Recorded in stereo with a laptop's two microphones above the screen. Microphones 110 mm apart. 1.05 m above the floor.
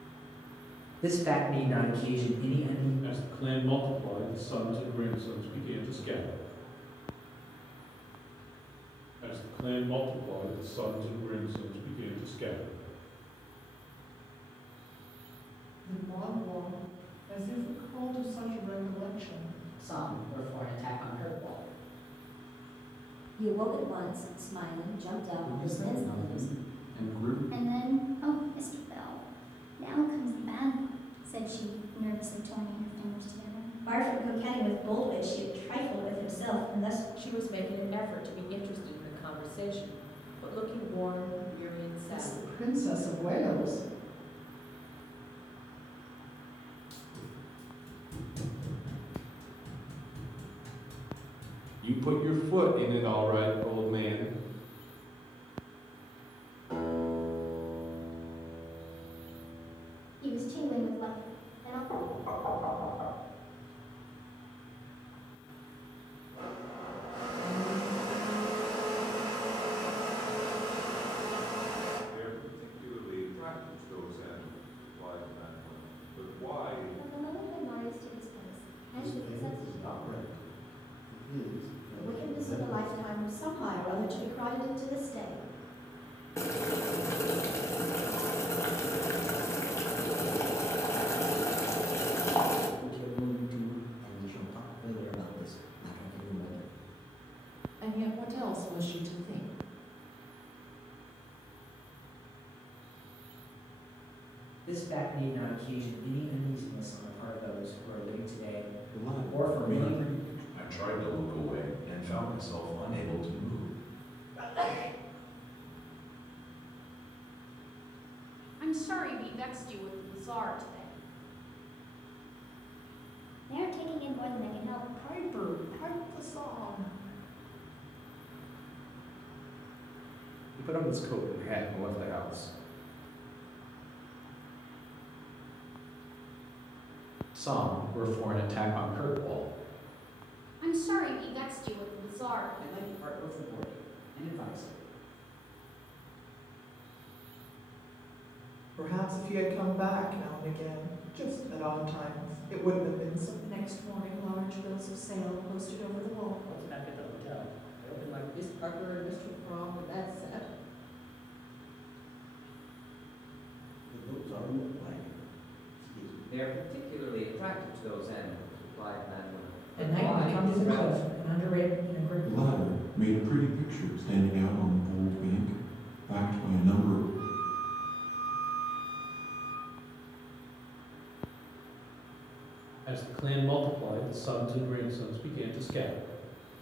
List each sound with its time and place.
1.0 s a man speaking: 30° right (ahead or behind), 0.8 m; by 2.9 s 50° left (ahead or behind), 2.0 m
3.0 s a man speaking: 60° left (ahead or behind), 1.4 m
9.2 s a man speaking: 40° right (ahead or behind), 0.7 m
15.8 s a woman speaking: 10° left (ahead or behind), 1.0 m
19.8 s a man speaking: 15° left (ahead or behind), 0.9 m
23.4 s a woman speaking: 50° right (ahead or behind), 0.7 m
25.4 s a man speaking: 40° left (ahead or behind), 0.8 m
27.5 s a woman speaking: 20° right (ahead or behind), 0.6 m
33.9 s a woman speaking: 80° left, 1.6 m
37.2 s a woman speaking: 45° left (ahead or behind), 0.7 m
42.1 s a woman speaking: 20° right (ahead or behind), 1.4 m
46.9 s tape being pulled: 65° left (ahead or behind), 1.9 m
51.8 s a man speaking: 40° right (ahead or behind), 0.6 m
56.7 s a guitar: 10° left (ahead or behind), 1.1 m
60.2 s a woman speaking: 55° left (ahead or behind), 1.4 m
61.9 s knocking: 60° left (ahead or behind), 1.7 m
66.3 s a blender: 40° left (ahead or behind), 1.5 m
72.1 s a man speaking: 60° left (ahead or behind), 1.7 m
77.0 s a woman speaking: 40° left (ahead or behind), 1.5 m
78.9 s a man speaking: 60° left (ahead or behind), 1.3 m
82.0 s a woman speaking: 60° left (ahead or behind), 1.5 m
86.4 s boiling: 25° left (ahead or behind), 0.5 m
92.8 s a man speaking: 40° left (ahead or behind), 0.6 m
97.8 s a woman speaking: 25° right (ahead or behind), 0.6 m
104.7 s a man speaking: 75° left (ahead or behind), 1.5 m
108.9 s a man speaking: 70° left (ahead or behind), 1.4 m
110.5 s a man speaking: 40° left (ahead or behind), 1.4 m
114.4 s a sneeze: 10° right (ahead or behind), 0.6 m
118.6 s a woman speaking: 5° right (ahead or behind), 0.6 m
123.5 s a woman speaking: 65° left (ahead or behind), 0.6 m
125.0 s a woman speaking: 20° left (ahead or behind), 0.5 m
130.6 s a man speaking: 20° right (ahead or behind), 0.5 m
137.3 s a man speaking: 10° right (ahead or behind), 0.8 m
140.6 s a woman speaking: 45° right (ahead or behind), 0.6 m
142.6 s a man speaking: 75° left (ahead or behind), 1.4 m
148.8 s a woman speaking: 20° right (ahead or behind), 0.9 m
153.4 s a woman speaking: 15° left (ahead or behind), 0.7 m
156.4 s a man speaking: 15° left (ahead or behind), 1.0 m
158.3 s a woman speaking: 65° left (ahead or behind), 1.3 m
163.9 s a man speaking: 20° left (ahead or behind), 0.8 m
166.3 s a man speaking: 45° left (ahead or behind), 0.8 m
169.8 s a man speaking: 50° left (ahead or behind), 1.7 m
172.2 s a man speaking: 80° left, 1.8 m
177.1 s a flute: 45° right (ahead or behind), 1.0 m
182.8 s a man speaking: 35° right (ahead or behind), 0.7 m